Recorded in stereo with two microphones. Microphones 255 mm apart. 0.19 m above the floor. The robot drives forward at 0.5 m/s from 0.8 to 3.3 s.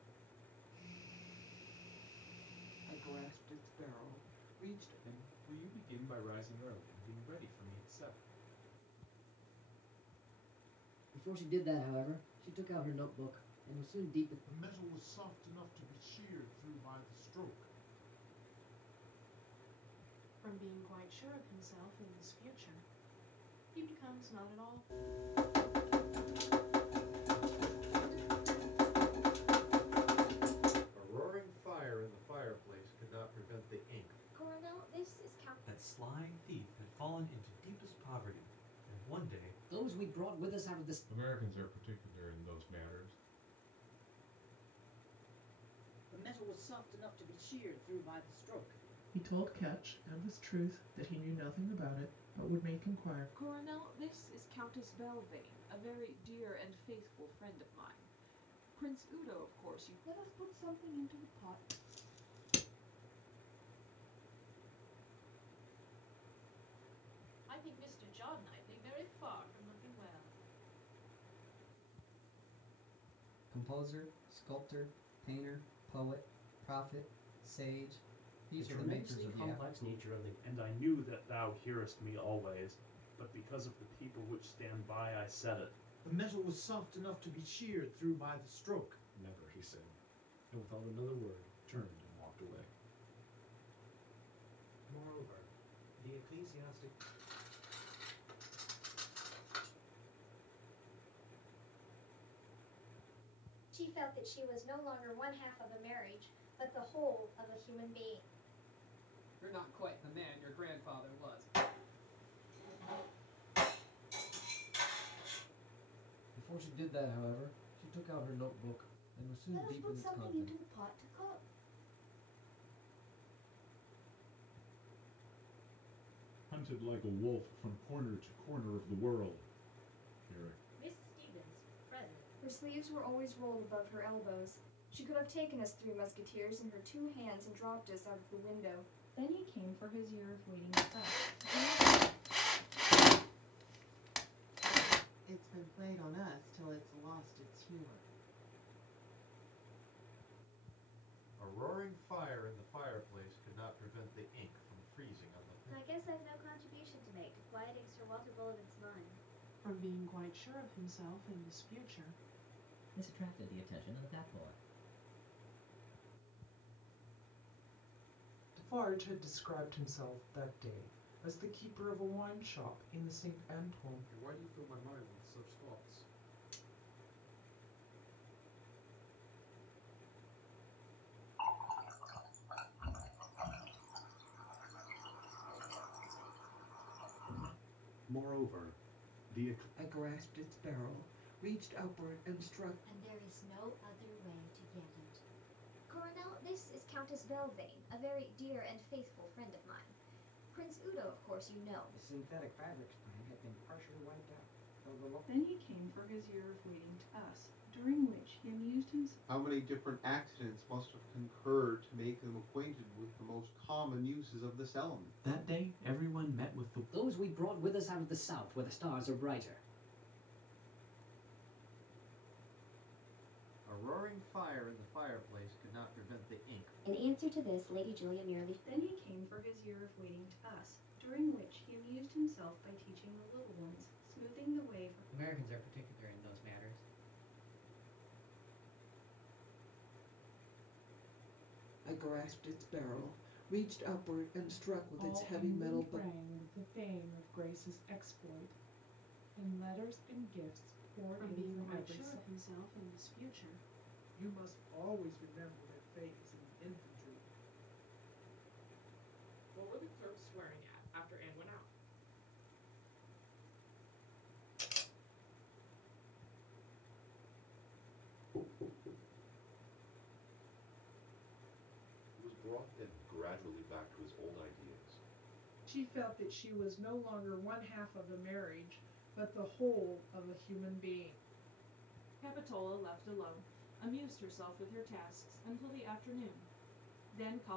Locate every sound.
2.9 s a woman speaking: 10° left (ahead or behind), 1.0 m; by 4.9 s 5° left (ahead or behind), 1.1 m
5.0 s a man speaking: 15° left (ahead or behind), 1.7 m
11.1 s a man speaking: 30° right (ahead or behind), 2 m
14.5 s a man speaking: 15° left (ahead or behind), 1.1 m
20.4 s a woman speaking: centre (ahead or behind), 1.5 m
24.9 s dripping: 25° left (ahead or behind), 0.6 m
30.9 s a man speaking: 15° right (ahead or behind), 2 m
34.3 s a woman speaking: 20° right (ahead or behind), 2 m
35.7 s a man speaking: 10° left (ahead or behind), 1.4 m
39.7 s a man speaking: 35° right (ahead or behind), 1.7 m
41.1 s a man speaking: 30° right (ahead or behind), 1.5 m
46.1 s a man speaking: 10° left (ahead or behind), 2.5 m
49.1 s a woman speaking: 40° right (ahead or behind), 1.5 m
53.4 s a woman speaking: 25° right (ahead or behind), 1.1 m
60.0 s a woman speaking: 15° right (ahead or behind), 1.2 m
61.7 s scissors: 25° left (ahead or behind), 0.5 m
67.5 s a woman speaking: centre (ahead or behind), 1.3 m
73.5 s a man speaking: 15° left (ahead or behind), 1.3 m
78.6 s a man speaking: 10° left (ahead or behind), 1.1 m
80.4 s a man speaking: 10° left (ahead or behind), 2 m
86.0 s a man speaking: 20° right (ahead or behind), 2 m
89.2 s a man speaking: 5° right (ahead or behind), 1.9 m
94.9 s a man speaking: 20° right (ahead or behind), 2 m
97.0 s cutlery clinking: 5° left (ahead or behind), 1.3 m
103.7 s a woman speaking: 20° left (ahead or behind), 1.3 m
109.4 s a man speaking: 15° left (ahead or behind), 1.3 m
111.5 s dishes clattering: 25° right (ahead or behind), 2 m
116.4 s a man speaking: 20° left (ahead or behind), 1.2 m
119.5 s a woman speaking: 25° right (ahead or behind), 2 m
126.5 s a man speaking: 25° left (ahead or behind), 1.4 m
130.8 s a woman speaking: 15° left (ahead or behind), 1.7 m
132.4 s a woman speaking: 10° left (ahead or behind), 1.4 m
139.2 s a woman speaking: 20° left (ahead or behind), 1.0 m
140.7 s a drill: centre (ahead or behind), 0.6 m
145.3 s a woman speaking: 15° right (ahead or behind), 1.5 m
151.4 s a man speaking: 15° left (ahead or behind), 1.6 m
155.7 s a woman speaking: 20° right (ahead or behind), 2.5 m
159.6 s a woman speaking: 5° right (ahead or behind), 1.6 m
163.0 s a man speaking: 25° left (ahead or behind), 1.5 m
168.6 s a woman speaking: 10° left (ahead or behind), 1.3 m
174.1 s a man speaking: 10° right (ahead or behind), 1.9 m
176.5 s cutlery clinking: 10° left (ahead or behind), 1.4 m
181.4 s a running tap: 10° left (ahead or behind), 0.8 m
188.1 s a man speaking: 5° left (ahead or behind), 1.9 m
189.8 s a woman speaking: 10° right (ahead or behind), 2.5 m
192.8 s a woman speaking: 20° left (ahead or behind), 1.1 m
195.9 s a woman speaking: 15° left (ahead or behind), 1.6 m
201.9 s a man speaking: 10° left (ahead or behind), 1.9 m
205.3 s a woman speaking: 30° right (ahead or behind), 1.3 m
209.3 s a man speaking: 20° right (ahead or behind), 1.8 m
215.2 s a man speaking: 20° right (ahead or behind), 1.3 m
216.9 s a man speaking: 15° right (ahead or behind), 1.7 m
223.7 s a man speaking: 20° right (ahead or behind), 1.0 m
226.8 s a woman speaking: 25° right (ahead or behind), 1.4 m
228.7 s a woman speaking: 25° right (ahead or behind), 2 m
235.1 s a man speaking: 20° right (ahead or behind), 2.5 m
241.8 s a woman speaking: 15° left (ahead or behind), 1.9 m
245.0 s a woman speaking: 40° right (ahead or behind), 1.7 m
251.2 s a woman speaking: 5° right (ahead or behind), 2 m
254.2 s a woman speaking: centre (ahead or behind), 1.8 m
259.6 s a woman speaking: 25° right (ahead or behind), 2.5 m
264.6 s a camera shutter: 30° left (ahead or behind), 0.5 m
268.3 s knocking: 5° left (ahead or behind), 2 m
272.2 s a man speaking: 20° right (ahead or behind), 1.6 m
275.7 s a woman speaking: 20° right (ahead or behind), 2.5 m
282.2 s a woman speaking: 10° left (ahead or behind), 1.8 m